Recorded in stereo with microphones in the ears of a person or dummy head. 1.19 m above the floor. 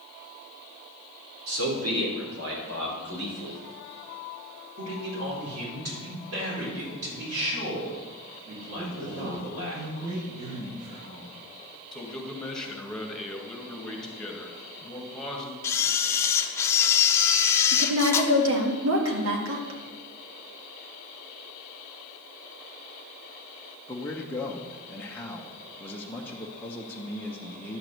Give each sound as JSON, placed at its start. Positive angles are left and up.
{"t": 1.5, "sound": "a man speaking", "side_deg": -90, "distance_m": 2.5}
{"t": 4.8, "sound": "a man speaking", "side_deg": -80, "distance_m": 4.5}
{"t": 8.8, "sound": "a man speaking", "side_deg": -85, "distance_m": 4.5}
{"t": 11.9, "sound": "a man speaking", "side_deg": 0, "distance_m": 1.8}
{"t": 15.6, "sound": "a camera shutter", "side_deg": 15, "distance_m": 0.9}
{"t": 17.7, "sound": "a woman speaking", "side_deg": -75, "distance_m": 1.9}
{"t": 23.9, "sound": "a man speaking", "side_deg": 10, "distance_m": 0.9}